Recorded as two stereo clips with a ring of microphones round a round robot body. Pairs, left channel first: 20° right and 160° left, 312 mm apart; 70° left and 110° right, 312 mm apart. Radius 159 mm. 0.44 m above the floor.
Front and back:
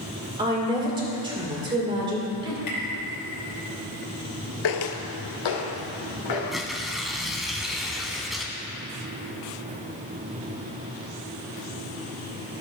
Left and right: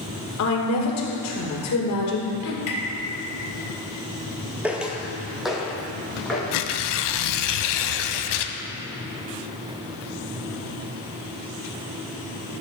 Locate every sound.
0.4 s a woman speaking: 85° left, 2 m
2.7 s tapping: 40° left, 2.5 m
4.6 s footsteps: 30° right, 0.6 m; by 6.4 s 20° right, 2.5 m
6.5 s tearing paper: 70° left, 0.6 m